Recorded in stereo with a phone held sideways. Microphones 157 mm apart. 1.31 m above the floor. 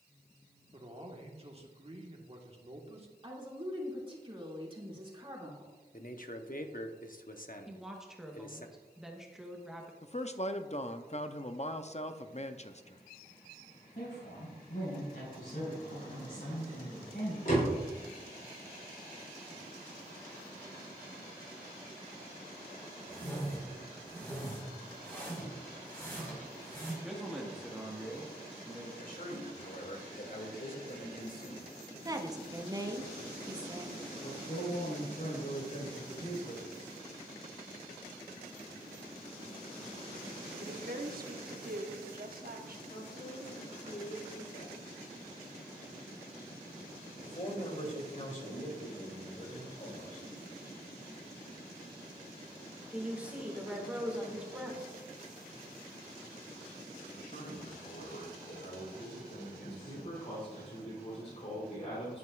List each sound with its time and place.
0.7 s a man speaking: 35° right (ahead or behind), 1.3 m
3.2 s a woman speaking: 30° right (ahead or behind), 2.5 m
5.9 s a man speaking: 55° left (ahead or behind), 0.9 m
7.7 s a woman speaking: 5° right (ahead or behind), 0.9 m
10.0 s a man speaking: 45° left (ahead or behind), 0.6 m
13.9 s a woman speaking: 80° left, 4 m
17.4 s a door slam: 60° left (ahead or behind), 4 m
23.1 s a whoosh: 10° left (ahead or behind), 4.5 m
27.0 s a man speaking: 5° right (ahead or behind), 1.6 m
29.0 s a man speaking: 60° left (ahead or behind), 2 m
32.0 s a woman speaking: 20° right (ahead or behind), 0.9 m
34.2 s a man speaking: 55° left (ahead or behind), 3.5 m
40.6 s a woman speaking: 60° right (ahead or behind), 1.0 m
42.9 s a woman speaking: 45° left (ahead or behind), 4 m
47.2 s a man speaking: 45° left (ahead or behind), 3 m
52.9 s a woman speaking: 10° right (ahead or behind), 1.7 m
57.1 s a man speaking: 85° left, 4.5 m
59.6 s a man speaking: 45° left (ahead or behind), 3 m